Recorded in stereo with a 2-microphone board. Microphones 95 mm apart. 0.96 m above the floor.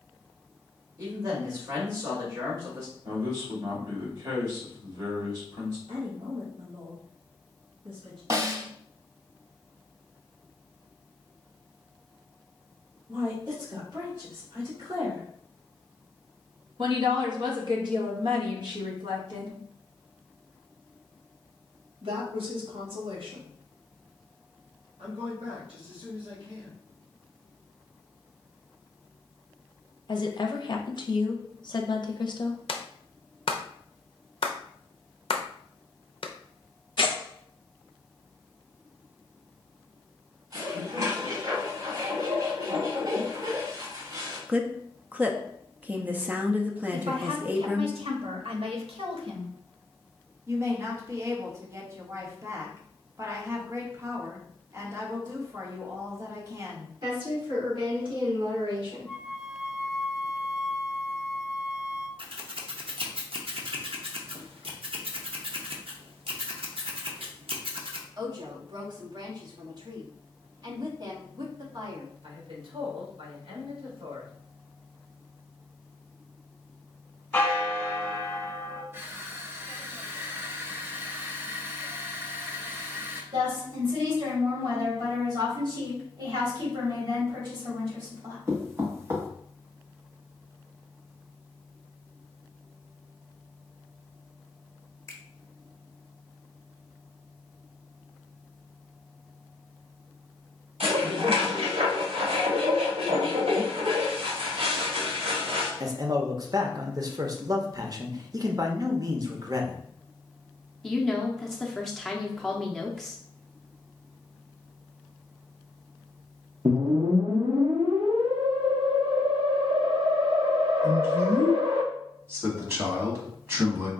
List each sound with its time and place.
1.0 s a man speaking: 45° right (ahead or behind), 2.0 m
3.0 s a man speaking: 50° right (ahead or behind), 2.5 m
5.9 s a woman speaking: 70° right (ahead or behind), 1.0 m
8.3 s a snare drum: 40° right (ahead or behind), 0.6 m
13.1 s a woman speaking: 50° right (ahead or behind), 2 m
16.8 s a woman speaking: 55° right (ahead or behind), 1.3 m
22.0 s a woman speaking: 70° right (ahead or behind), 1.8 m
25.0 s a man speaking: 75° right (ahead or behind), 2.5 m
30.1 s a woman speaking: 50° left (ahead or behind), 0.7 m
32.7 s a clap: 70° left (ahead or behind), 0.5 m
37.0 s tearing paper: 55° left (ahead or behind), 0.7 m
40.5 s dishes clattering: 45° right (ahead or behind), 2.5 m
44.5 s a woman speaking: 15° right (ahead or behind), 0.5 m
46.9 s a woman speaking: 80° right, 1.2 m
50.5 s a woman speaking: 30° right (ahead or behind), 1.2 m
57.0 s a woman speaking: 60° right (ahead or behind), 2.5 m
59.1 s a flute: 5° right (ahead or behind), 0.6 m
62.2 s scissors: 70° right (ahead or behind), 0.7 m
68.2 s a woman speaking: 50° right (ahead or behind), 1.5 m
72.2 s a man speaking: 65° right (ahead or behind), 1.9 m
77.3 s a bell: 15° left (ahead or behind), 1.2 m
78.9 s crushing: 25° right (ahead or behind), 0.6 m
83.3 s a woman speaking: 50° right (ahead or behind), 2.5 m
88.5 s knocking: 25° right (ahead or behind), 0.8 m
95.1 s a finger snap: 30° left (ahead or behind), 1.1 m
100.8 s dishes clattering: 90° right, 1.1 m
105.8 s a man speaking: 40° right (ahead or behind), 0.6 m
110.8 s a woman speaking: 5° left (ahead or behind), 0.6 m
116.7 s a whoosh: 65° right (ahead or behind), 0.8 m
120.8 s a man speaking: 30° right (ahead or behind), 1.7 m